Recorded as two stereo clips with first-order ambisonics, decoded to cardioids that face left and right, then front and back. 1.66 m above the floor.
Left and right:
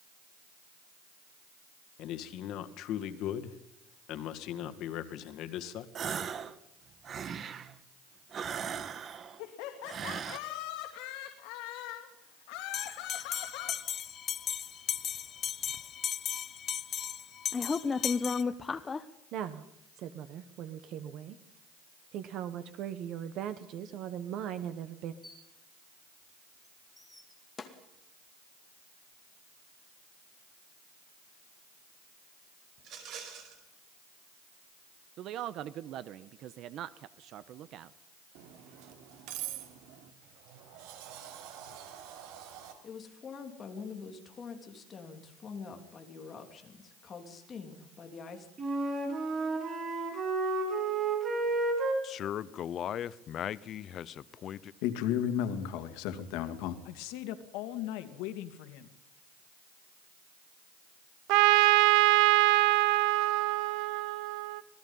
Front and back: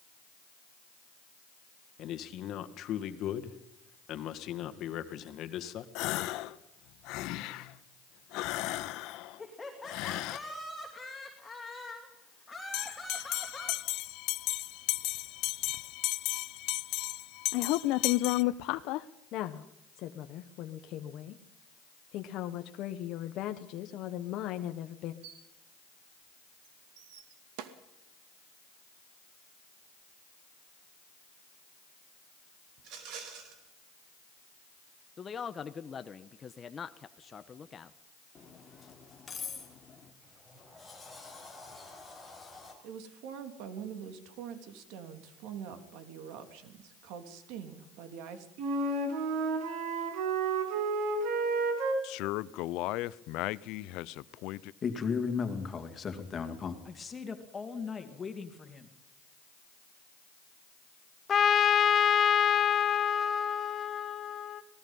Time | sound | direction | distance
2.0 | a man speaking | 50° left | 1.8 m
6.0 | a gasp | 30° right | 1.1 m
9.4 | laughter | 85° left | 3 m
12.7 | a bell | 30° left | 0.7 m
17.5 | a woman speaking | 20° left | 0.8 m
19.3 | a woman speaking | 45° right | 1.2 m
25.2 | a squeak | straight behind | 3 m
27.6 | a snare drum | 165° left | 2 m
32.8 | a rattle | 140° right | 5 m
35.2 | a man speaking | 65° right | 0.7 m
38.4 | cutlery clinking | 75° right | 3 m
40.2 | a sliding door | 85° right | 4.5 m
42.8 | a woman speaking | 155° left | 3 m
48.6 | a flute | 155° right | 4 m
52.0 | a man speaking | 35° left | 0.7 m
54.8 | a man speaking | 70° left | 2.5 m
56.9 | a woman speaking | 75° left | 2.5 m
61.3 | a trumpet | 70° right | 1.0 m